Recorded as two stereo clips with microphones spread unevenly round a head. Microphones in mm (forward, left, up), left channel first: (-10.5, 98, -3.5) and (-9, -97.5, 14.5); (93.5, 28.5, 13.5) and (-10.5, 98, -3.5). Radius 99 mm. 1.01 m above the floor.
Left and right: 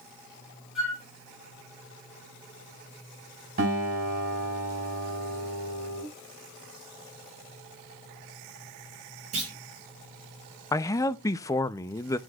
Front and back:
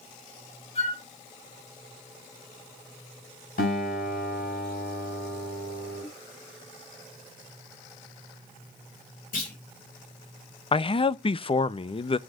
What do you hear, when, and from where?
0.8 s a flute: straight ahead, 6 m
3.6 s a guitar: 45° right, 5 m
9.3 s a clunk: 30° right, 5 m
10.7 s a man speaking: 15° left, 0.6 m